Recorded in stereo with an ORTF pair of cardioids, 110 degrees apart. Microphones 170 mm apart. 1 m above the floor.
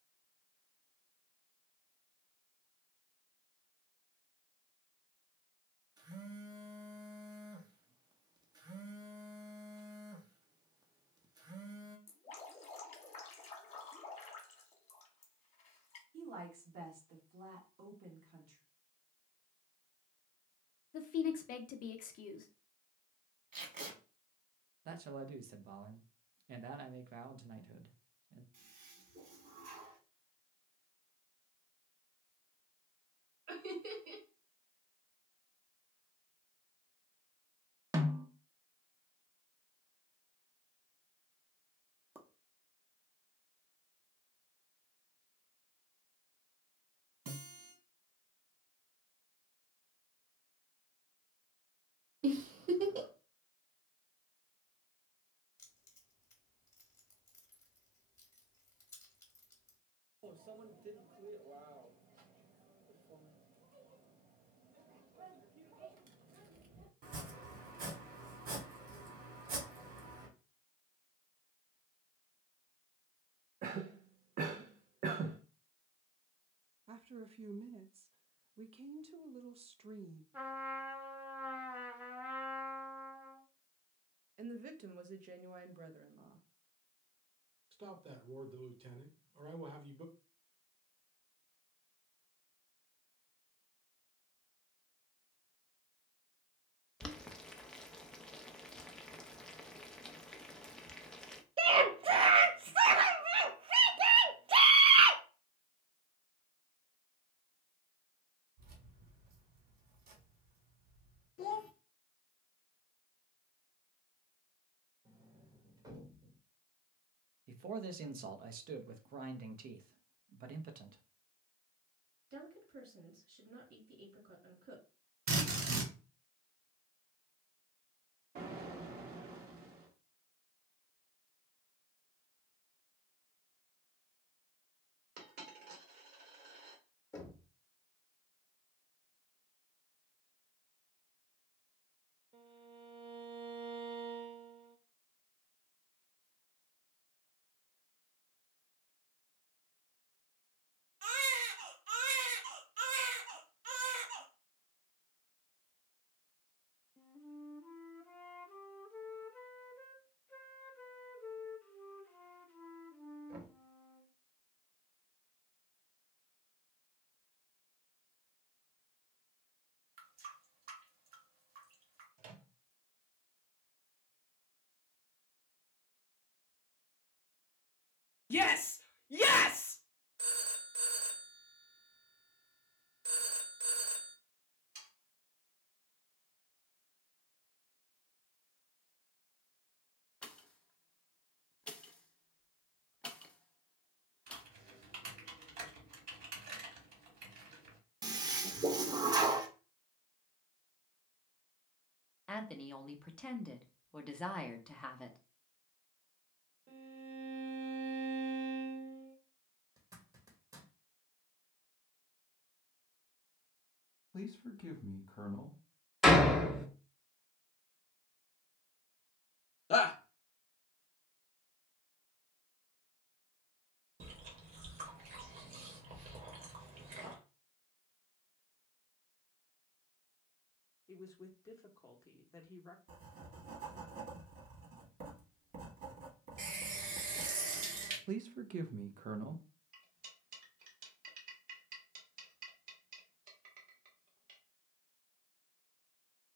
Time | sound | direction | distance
6.0 | a phone buzzing | 25° right | 0.7 m
12.1 | dripping | 40° left | 1.1 m
16.1 | a woman speaking | 70° right | 1.3 m
20.9 | a woman speaking | 55° left | 0.6 m
23.5 | tape being pulled | 55° right | 1.5 m
24.9 | a man speaking | 70° right | 0.6 m
28.5 | a toilet flushing | 60° right | 1.7 m
33.5 | laughter | 65° right | 1.7 m
37.9 | a snare drum | 20° right | 0.8 m
42.1 | a pop | 10° right | 0.8 m
47.2 | a guitar | 70° right | 2 m
52.2 | a giggle | 55° right | 0.7 m
55.6 | keys jangling | 15° left | 1.2 m
60.2 | a microwave | 55° right | 0.8 m
67.0 | chopping | 65° right | 1.8 m
73.6 | a cough | 55° right | 0.5 m
76.9 | a woman speaking | 40° right | 0.6 m
80.3 | a trumpet | 10° right | 0.9 m
84.4 | a woman speaking | 55° right | 0.7 m
87.7 | a man speaking | 35° right | 1.0 m
97.0 | boiling | 5° left | 0.6 m
101.6 | a scream | 35° right | 0.7 m
108.6 | keys jangling | 65° right | 1.9 m
111.4 | a child speaking | 60° left | 0.5 m
115.0 | a sliding door | 25° right | 1.0 m
117.5 | a man speaking | 60° right | 0.7 m
122.3 | a woman speaking | 65° right | 2 m
125.3 | a drill | 65° right | 2.0 m
128.3 | an explosion | 60° right | 1.1 m
135.2 | a dropped coin | 70° right | 1.6 m
137.1 | knocking | 20° left | 1.1 m
142.3 | a violin | 35° right | 0.7 m
151.0 | a baby crying | 50° right | 0.8 m
157.0 | a flute | 10° left | 0.6 m
163.3 | knocking | 65° right | 1.0 m
170.0 | a running tap | 65° right | 1.2 m
172.2 | a microwave | 55° right | 0.6 m
178.3 | a shout | 15° left | 0.7 m
180.2 | a phone ringing | 35° right | 1.0 m
184.8 | sawing | 70° right | 1.7 m
190.2 | a pop | 5° left | 0.5 m
194.3 | typing on a keyboard | 65° right | 1.7 m
198.0 | a toilet flushing | 25° right | 0.6 m
202.3 | a woman speaking | 5° left | 0.8 m
206.7 | a violin | 60° right | 1.3 m
209.8 | a zipper | 20° right | 1.1 m
214.1 | a man speaking | 25° left | 1.3 m
216.0 | a door slam | straight ahead | 0.8 m
219.7 | a shout | 40° left | 0.7 m
224.0 | chewing | 55° right | 1.3 m
230.9 | a woman speaking | 20° left | 0.9 m
232.9 | writing | 60° right | 1.6 m
236.4 | a running tap | 55° right | 1.1 m
238.1 | a man speaking | 55° right | 0.5 m
239.7 | cutlery clinking | 60° right | 1.2 m